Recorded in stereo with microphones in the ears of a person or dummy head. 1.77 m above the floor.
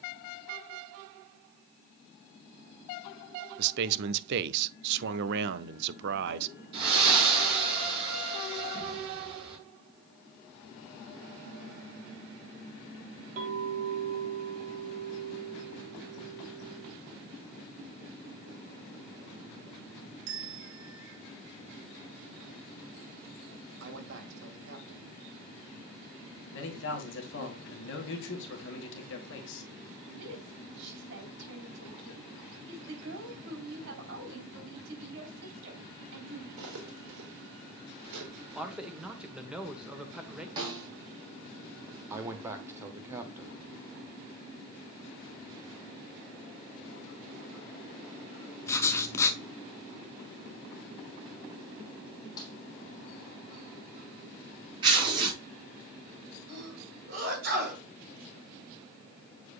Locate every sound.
3.6 s a man speaking: 60° right (ahead or behind), 0.6 m
6.7 s breathing: 30° right (ahead or behind), 5.5 m
13.4 s a clink: 45° right (ahead or behind), 3 m
20.3 s a bell: 65° right (ahead or behind), 3 m
23.8 s a man speaking: 70° right (ahead or behind), 2 m
26.5 s a man speaking: 75° left (ahead or behind), 2.0 m
30.1 s a woman speaking: 65° right (ahead or behind), 3.5 m
36.6 s cutlery clinking: 65° right (ahead or behind), 2.5 m
38.5 s a man speaking: 5° right (ahead or behind), 1.1 m
40.6 s a snare drum: 20° right (ahead or behind), 3.5 m
42.1 s a man speaking: 15° right (ahead or behind), 0.6 m
48.7 s writing: 15° left (ahead or behind), 0.8 m
52.4 s a snare drum: 20° left (ahead or behind), 3 m
54.8 s tearing paper: 25° right (ahead or behind), 3.5 m
56.5 s a sneeze: 50° right (ahead or behind), 5.5 m